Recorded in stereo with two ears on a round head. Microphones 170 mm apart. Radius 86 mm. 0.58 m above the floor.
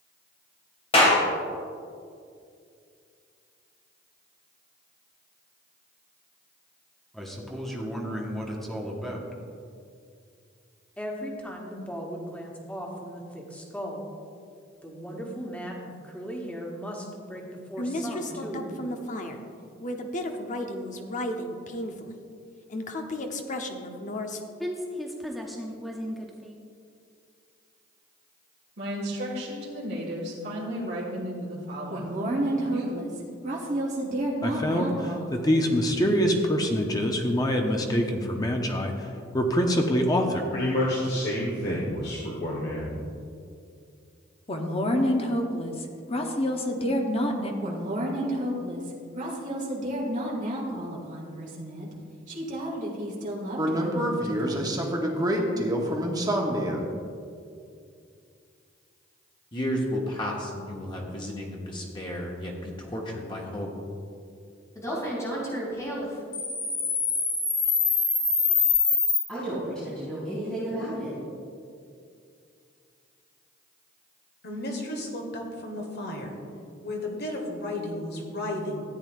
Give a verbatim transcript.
I suppose you're wondering what it's all about. Every time the ball would glance off from the thick skull, the wonderful man of curly hair must break the force. Her mistress looked up from the fire, where the bit of writing was writhing painfully, and caught the expression of Nor's. Since his possession was in good faith. My instruction to the natives finally ripened into the following. Forlorn and hopeless, Graciosa dared not. I found that these mysterious personages whom I had mistaken for magi were principally authors. Pretty much the same thing, whispered one man. Forlorn and hopeless, Graciosa dared not now. Forlorn and hopeless, Graciosa dared not now call upon Percinet. She doubted if he still loved her. For a number of years I suffered a great deal from insomnia. Years will pass and you will have visiting of despair, yet be tortured by hope. Adolphe and John turned pale with... I don't pretend to know anything about it. Her mistress looked up from the fire, where the bit of writing was writhing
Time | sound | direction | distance
0.9 | a clap | 30° left (ahead or behind) | 2.5 m
7.1 | a man speaking | centre (ahead or behind) | 1.3 m
11.0 | a woman speaking | 10° left (ahead or behind) | 1.3 m
17.8 | a woman speaking | 40° left (ahead or behind) | 0.9 m
24.6 | a woman speaking | centre (ahead or behind) | 0.7 m
28.8 | a woman speaking | 60° right (ahead or behind) | 1.9 m
31.9 | a woman speaking | 40° right (ahead or behind) | 1.1 m
34.4 | a man speaking | 20° left (ahead or behind) | 0.7 m
40.5 | a man speaking | 60° left (ahead or behind) | 1.6 m
44.5 | a woman speaking | 30° left (ahead or behind) | 0.9 m
47.6 | a woman speaking | 45° right (ahead or behind) | 2.5 m
53.6 | a man speaking | 20° right (ahead or behind) | 1.1 m
59.5 | a man speaking | 25° left (ahead or behind) | 1.1 m
64.8 | a woman speaking | 15° left (ahead or behind) | 3.5 m
66.3 | a camera shutter | 50° left (ahead or behind) | 2.5 m
69.3 | a woman speaking | 5° left (ahead or behind) | 4 m
74.4 | a woman speaking | 60° left (ahead or behind) | 1.7 m